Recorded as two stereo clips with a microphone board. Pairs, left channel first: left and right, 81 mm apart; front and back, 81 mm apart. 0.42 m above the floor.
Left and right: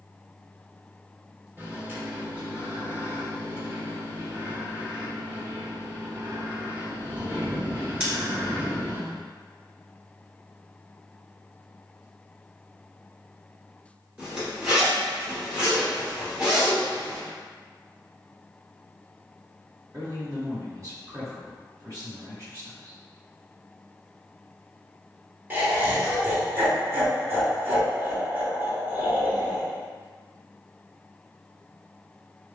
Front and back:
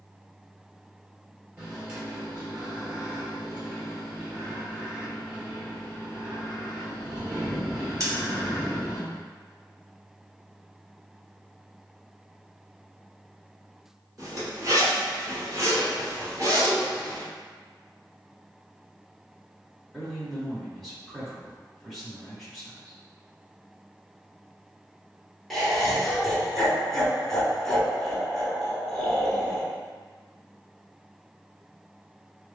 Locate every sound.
1.6 s a microwave: 125° right, 1.1 m
8.0 s scissors: 145° right, 2.0 m
14.2 s a zipper: 165° right, 1.8 m
19.9 s a man speaking: 90° right, 1.4 m
25.5 s laughter: 85° right, 1.0 m